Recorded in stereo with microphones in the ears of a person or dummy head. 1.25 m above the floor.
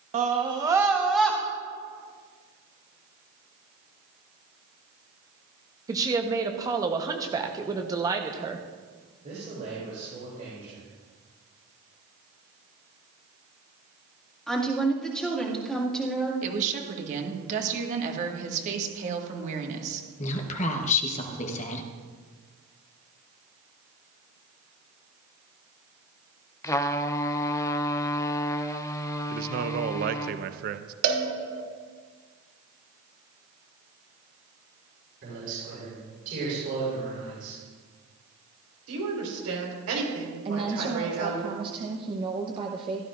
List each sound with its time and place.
0.1 s a scream: 40° right (ahead or behind), 1.2 m; by 1.4 s 5° left (ahead or behind), 1.7 m
5.9 s a woman speaking: 20° right (ahead or behind), 1.0 m
9.2 s a man speaking: 40° right (ahead or behind), 3 m
14.5 s a woman speaking: centre (ahead or behind), 2 m
16.4 s a woman speaking: 40° right (ahead or behind), 1.8 m
20.2 s a woman speaking: 40° left (ahead or behind), 1.1 m
26.6 s a trumpet: 15° left (ahead or behind), 0.5 m
29.3 s a man speaking: 50° right (ahead or behind), 0.5 m
31.0 s a cowbell: 75° right (ahead or behind), 3 m
35.2 s a man speaking: 65° right (ahead or behind), 5 m
38.9 s a woman speaking: 90° right, 4.5 m
40.5 s a woman speaking: 30° right (ahead or behind), 0.9 m